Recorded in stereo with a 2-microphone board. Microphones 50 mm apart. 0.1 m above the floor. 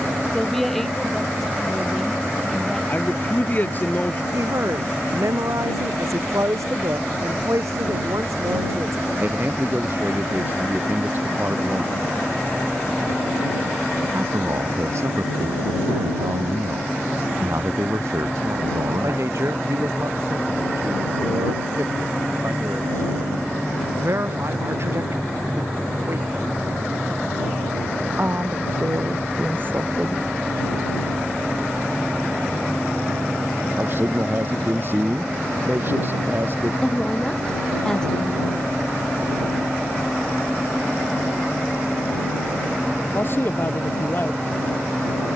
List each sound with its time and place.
0.3 s a woman speaking: 5° left (ahead or behind)
2.9 s a man speaking: 35° left (ahead or behind)
4.3 s a woman speaking: 80° right
9.1 s a man speaking: 40° right (ahead or behind)
14.1 s a man speaking: 65° right (ahead or behind)
19.0 s a man speaking: 65° right (ahead or behind)
24.0 s a man speaking: 55° right (ahead or behind)
28.2 s a woman speaking: 35° right (ahead or behind)
33.8 s a man speaking: 45° right (ahead or behind)
36.8 s a woman speaking: 15° left (ahead or behind)
43.1 s a man speaking: 45° left (ahead or behind)